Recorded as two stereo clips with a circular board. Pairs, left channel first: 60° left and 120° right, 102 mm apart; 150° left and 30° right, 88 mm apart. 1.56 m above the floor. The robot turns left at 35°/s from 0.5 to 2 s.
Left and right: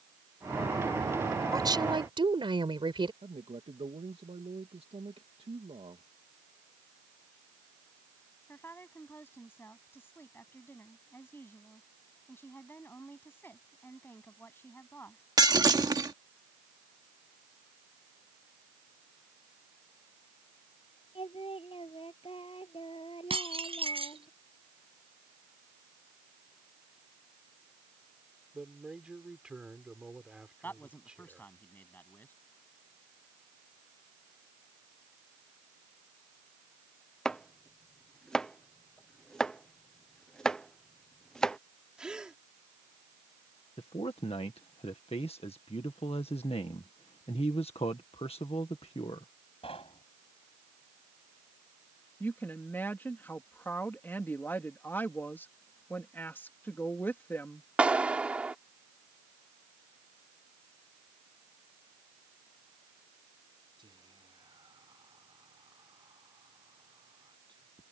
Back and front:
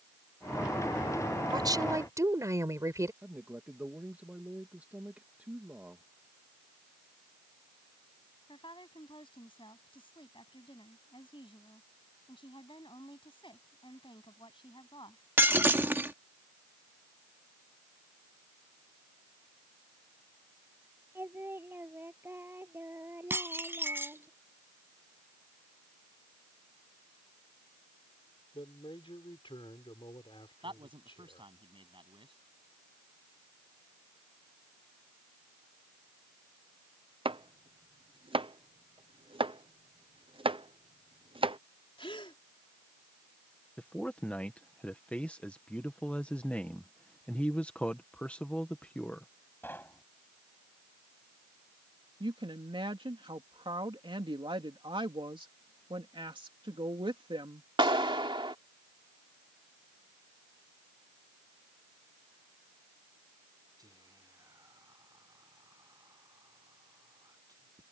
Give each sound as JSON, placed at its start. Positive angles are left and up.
{"t": 1.5, "sound": "a woman speaking", "azimuth_deg": -65}
{"t": 3.2, "sound": "a man speaking", "azimuth_deg": -105}
{"t": 8.5, "sound": "a woman speaking", "azimuth_deg": 130}
{"t": 15.4, "sound": "breaking glass", "azimuth_deg": -85}
{"t": 21.1, "sound": "singing", "azimuth_deg": 35}
{"t": 23.3, "sound": "dishes clattering", "azimuth_deg": -95}
{"t": 28.5, "sound": "a man speaking", "azimuth_deg": 160}
{"t": 30.6, "sound": "a man speaking", "azimuth_deg": -10}
{"t": 37.2, "sound": "chopping", "azimuth_deg": -25}
{"t": 42.0, "sound": "a gasp", "azimuth_deg": 160}
{"t": 43.8, "sound": "a man speaking", "azimuth_deg": 75}
{"t": 49.6, "sound": "knocking", "azimuth_deg": 80}
{"t": 52.2, "sound": "a woman speaking", "azimuth_deg": -10}
{"t": 57.8, "sound": "a clap", "azimuth_deg": -45}
{"t": 63.8, "sound": "whispering", "azimuth_deg": -75}